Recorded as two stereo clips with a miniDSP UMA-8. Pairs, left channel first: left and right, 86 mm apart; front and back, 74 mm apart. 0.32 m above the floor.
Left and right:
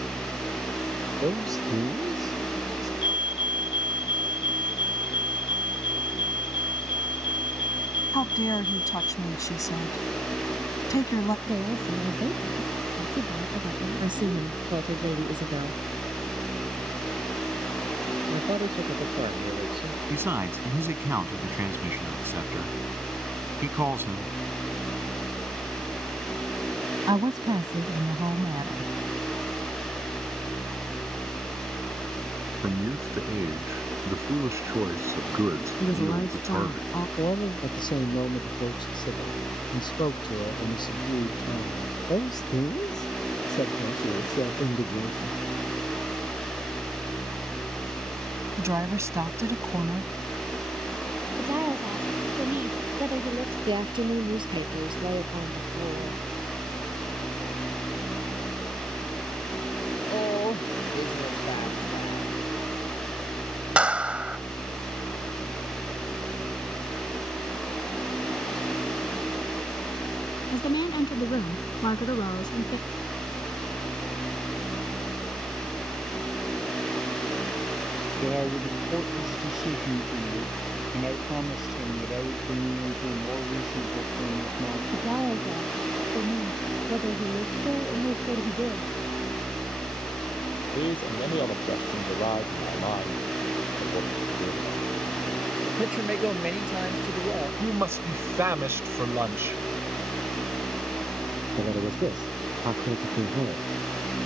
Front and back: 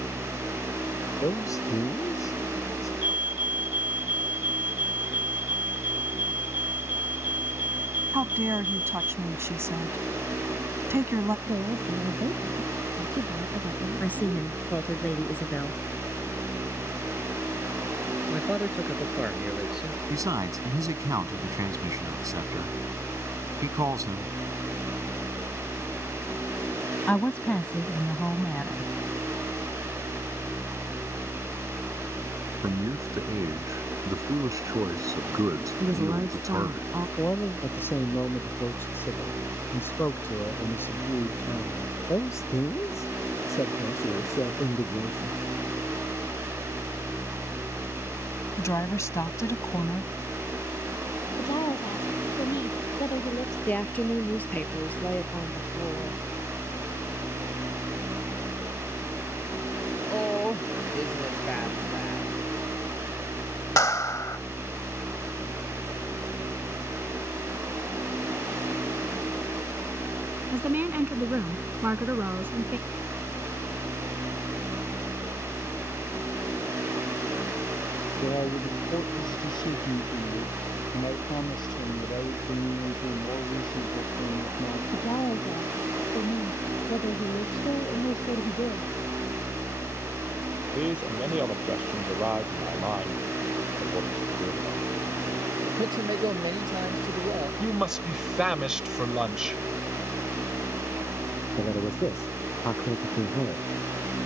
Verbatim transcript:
Those things? How dare you touch me, she said. Take your left. There is someone there. That's a black about I see him, faltered Lady Isabel. My father took it apart nearly two. Besides, in his account of the transmission of the scepter, he calls him, I was passive in the whole matter. From youth to age, the foolish choice of goods yields the target. Warming at the same moment approached Sybil and spoke to her in a subdued tone. Those things? Said Percy with self-indignation. The driver stopped at a corner. The dial's off. For me, whether he looks. The afternoon newspapers lay upon the floor. Oh, isn't it bad, bad? As the man entered the room, Margaret arose and faced. That I would import his decision to you, and I promised him that I would bring you into a more reasonable frame of mind. The dial's off. For me, whether he lived there or knows what he did. These and many other questions arise in my mind, according to Bruno. The pitcher may go many times to the well. You must be famished for lunch. The letter was this. How could it be heard?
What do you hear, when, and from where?
1.2 s a man speaking: 45° right
3.0 s a fire alarm: 115° left
8.1 s a woman speaking: 130° left
11.5 s a woman speaking: 150° right
14.0 s a woman speaking: 65° right
18.3 s a man speaking: 100° right
20.1 s a man speaking: 150° right
27.1 s a woman speaking: 70° right
32.6 s a man speaking: 145° right
35.8 s a woman speaking: 140° left
37.2 s a man speaking: 60° left
42.1 s a man speaking: 50° left
48.6 s a woman speaking: 40° right
51.4 s a woman speaking: 25° right
53.7 s a woman speaking: 70° right
60.1 s a woman speaking: 75° left
63.8 s a clap: 20° right
70.5 s a woman speaking: 120° left
78.2 s a man speaking: 5° right
84.9 s a woman speaking: 15° right
90.8 s a man speaking: 110° left
95.7 s a man speaking: 170° right
97.6 s a man speaking: 105° right
101.6 s a man speaking: 55° right